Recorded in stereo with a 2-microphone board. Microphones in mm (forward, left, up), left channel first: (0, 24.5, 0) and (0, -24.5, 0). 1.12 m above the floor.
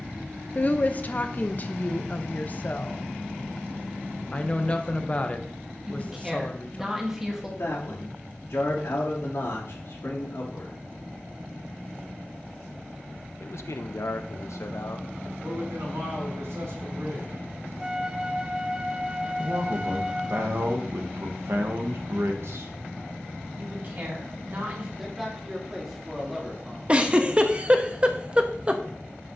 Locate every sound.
0.6 s a woman speaking: 35° left (ahead or behind), 0.6 m
4.3 s a woman speaking: 30° left (ahead or behind), 0.6 m
5.9 s a woman speaking: 10° right (ahead or behind), 1.8 m
7.6 s a man speaking: 70° left (ahead or behind), 2.5 m
13.4 s a man speaking: 85° left, 0.7 m
15.4 s a man speaking: 70° right (ahead or behind), 3 m
17.8 s a flute: 20° right (ahead or behind), 0.8 m
19.4 s a man speaking: 65° right (ahead or behind), 1.1 m
23.6 s a woman speaking: 50° right (ahead or behind), 2.5 m
25.0 s a man speaking: 10° right (ahead or behind), 2.5 m
26.9 s a giggle: 25° right (ahead or behind), 0.6 m